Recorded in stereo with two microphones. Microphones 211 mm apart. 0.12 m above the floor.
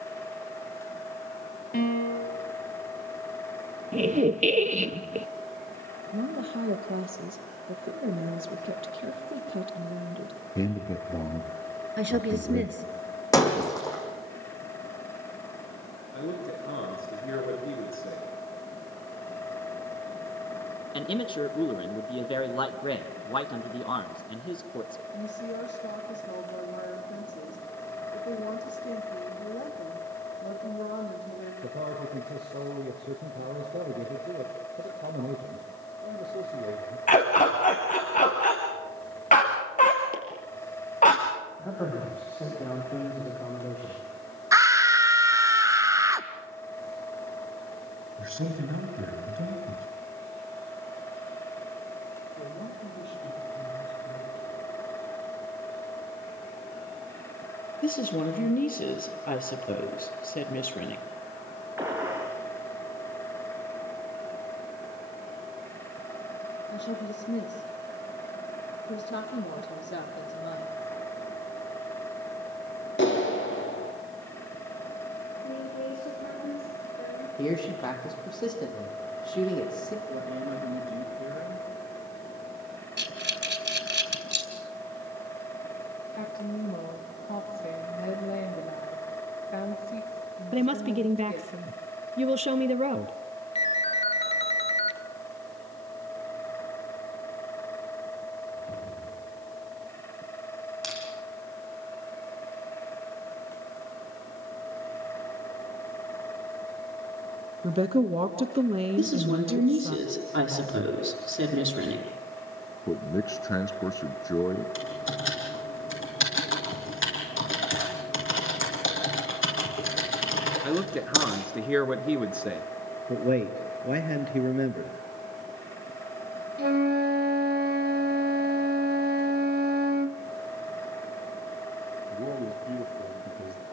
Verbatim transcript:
Among the higher classes, the fingernails were kept carefully cut and rounded. In the bit wrong. I shall be dismissed. I looked at Hans to hear what he would say. An immature Ulleran would be a very light gray, white under the arms, and his quartz. You see, our stock is held by wire fences. If they want to stay free, we let them. Let them run until they're... The party consists solely of certain powers delegated to it as a common agent and association. Or perhaps sent down things of accommodation. There's something out there. What is it? This is one of your nieces, I suppose, said Miss Renning. I shall be dismissed. He was talking more to himself than to mine. Here she practiced persistently, shooting at sick. What do you know who you do, Karen? Captain Nemo, Hopsay, Ned Land and I found seats. But I must be getting back soon. You will show me the road. Rebecca walked up the lane. This is one of your nieces, I suppose, said Miss Renning. What mixed transports of joy? I looked at Hans to hear what he would say. But wait, why hadn't he remembered? The world was beautiful because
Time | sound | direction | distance
1.7 | a piano | 45° left (ahead or behind) | 3.5 m
3.9 | a squeak | 35° right (ahead or behind) | 0.9 m
6.1 | a woman speaking | 65° right (ahead or behind) | 4 m
10.6 | a man speaking | 15° left (ahead or behind) | 2 m
12.0 | a woman speaking | 55° right (ahead or behind) | 2.5 m
13.3 | breaking glass | 15° left (ahead or behind) | 5 m
16.1 | a man speaking | 75° left (ahead or behind) | 7.5 m
20.9 | a man speaking | 25° left (ahead or behind) | 1.6 m
25.1 | a woman speaking | 55° left (ahead or behind) | 6 m
31.6 | a man speaking | 50° right (ahead or behind) | 4 m
37.1 | a dog barking | 35° left (ahead or behind) | 5.5 m
40.1 | chopping | 40° right (ahead or behind) | 5 m
41.6 | a man speaking | 10° left (ahead or behind) | 8 m
44.5 | a scream | 15° right (ahead or behind) | 1.5 m
48.2 | a man speaking | 75° right (ahead or behind) | 5.5 m
52.4 | a man speaking | 55° left (ahead or behind) | 9.5 m
57.8 | a woman speaking | 40° left (ahead or behind) | 3.5 m
61.8 | a gunshot | 10° right (ahead or behind) | 6.5 m
66.7 | a woman speaking | 55° left (ahead or behind) | 5 m
73.0 | a clap | 60° left (ahead or behind) | 5.5 m
75.4 | a woman speaking | 75° left (ahead or behind) | 7.5 m
77.4 | a man speaking | 20° left (ahead or behind) | 6 m
80.1 | a woman speaking | 70° right (ahead or behind) | 5.5 m
83.0 | breathing | 55° right (ahead or behind) | 3 m
86.1 | a woman speaking | 45° left (ahead or behind) | 5 m
90.5 | a woman speaking | 30° right (ahead or behind) | 1.3 m
93.5 | a ringtone | 30° left (ahead or behind) | 0.8 m
98.5 | a whoosh | 40° left (ahead or behind) | 6.5 m
100.8 | crushing | centre (ahead or behind) | 8.5 m
107.6 | a woman speaking | 25° right (ahead or behind) | 1.4 m
109.0 | a woman speaking | 75° right (ahead or behind) | 5.5 m
112.9 | a man speaking | 15° left (ahead or behind) | 1.2 m
114.8 | typing on a keyboard | 70° left (ahead or behind) | 5 m
120.6 | a man speaking | 5° right (ahead or behind) | 1.7 m
123.1 | a man speaking | 40° right (ahead or behind) | 2 m
126.6 | a flute | 50° right (ahead or behind) | 1.1 m
132.1 | a man speaking | 45° right (ahead or behind) | 4.5 m